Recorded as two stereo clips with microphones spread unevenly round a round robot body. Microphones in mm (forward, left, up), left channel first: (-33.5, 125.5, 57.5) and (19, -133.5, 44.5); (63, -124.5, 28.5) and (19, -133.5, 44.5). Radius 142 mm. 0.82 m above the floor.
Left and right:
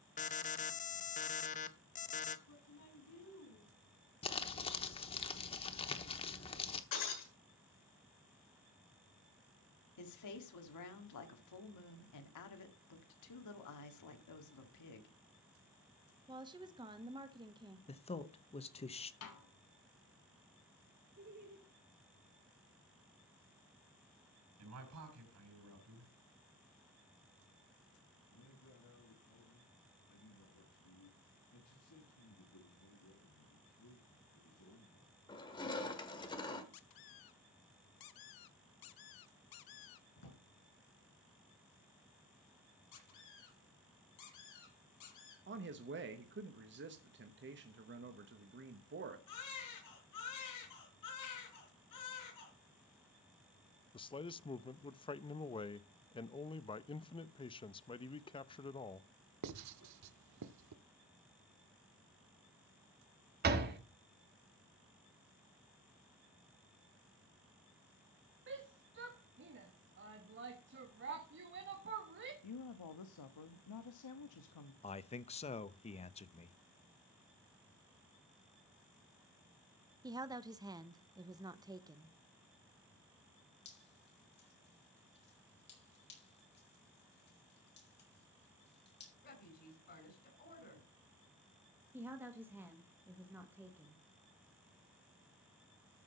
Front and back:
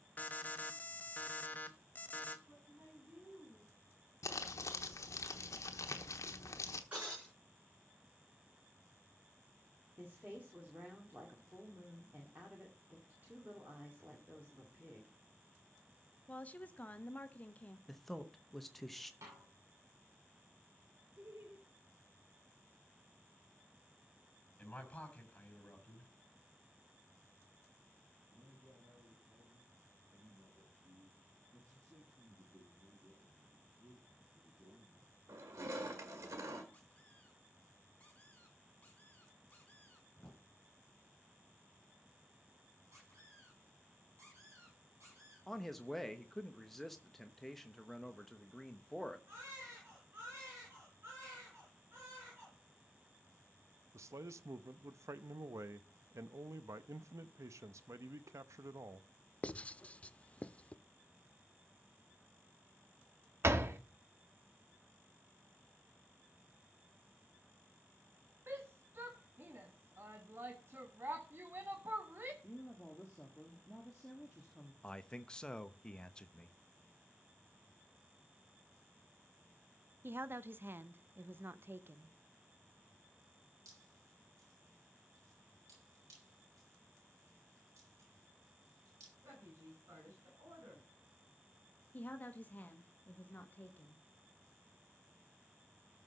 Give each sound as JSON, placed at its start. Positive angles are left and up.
{"t": 0.2, "sound": "an alarm", "azimuth_deg": 40, "distance_m": 0.8}
{"t": 2.5, "sound": "a woman speaking", "azimuth_deg": 135, "distance_m": 8.5}
{"t": 4.2, "sound": "crumpling", "azimuth_deg": 30, "distance_m": 0.9}
{"t": 6.9, "sound": "breaking glass", "azimuth_deg": 110, "distance_m": 7.5}
{"t": 10.0, "sound": "a woman speaking", "azimuth_deg": 115, "distance_m": 1.7}
{"t": 16.3, "sound": "a woman speaking", "azimuth_deg": -10, "distance_m": 1.3}
{"t": 17.9, "sound": "a man speaking", "azimuth_deg": 50, "distance_m": 0.8}
{"t": 19.2, "sound": "a snare drum", "azimuth_deg": 135, "distance_m": 2.5}
{"t": 21.2, "sound": "laughter", "azimuth_deg": -130, "distance_m": 3.5}
{"t": 24.6, "sound": "a man speaking", "azimuth_deg": -50, "distance_m": 5.0}
{"t": 28.3, "sound": "a man speaking", "azimuth_deg": 125, "distance_m": 6.5}
{"t": 35.3, "sound": "crushing", "azimuth_deg": 175, "distance_m": 1.5}
{"t": 36.7, "sound": "a squeak", "azimuth_deg": 100, "distance_m": 0.8}
{"t": 40.2, "sound": "a drawer", "azimuth_deg": 100, "distance_m": 6.0}
{"t": 42.9, "sound": "a squeak", "azimuth_deg": 125, "distance_m": 6.5}
{"t": 45.5, "sound": "a man speaking", "azimuth_deg": -55, "distance_m": 1.1}
{"t": 49.3, "sound": "a baby crying", "azimuth_deg": 120, "distance_m": 5.0}
{"t": 53.9, "sound": "a man speaking", "azimuth_deg": 170, "distance_m": 0.5}
{"t": 59.4, "sound": "writing", "azimuth_deg": -65, "distance_m": 0.6}
{"t": 63.4, "sound": "a door slam", "azimuth_deg": -130, "distance_m": 1.3}
{"t": 68.5, "sound": "a shout", "azimuth_deg": -120, "distance_m": 1.3}
{"t": 72.4, "sound": "a woman speaking", "azimuth_deg": 95, "distance_m": 1.0}
{"t": 74.8, "sound": "a man speaking", "azimuth_deg": 40, "distance_m": 0.6}
{"t": 80.0, "sound": "a woman speaking", "azimuth_deg": -135, "distance_m": 0.8}
{"t": 83.7, "sound": "dripping", "azimuth_deg": 150, "distance_m": 4.5}
{"t": 89.2, "sound": "a woman speaking", "azimuth_deg": 155, "distance_m": 5.5}
{"t": 91.9, "sound": "a woman speaking", "azimuth_deg": 0, "distance_m": 1.3}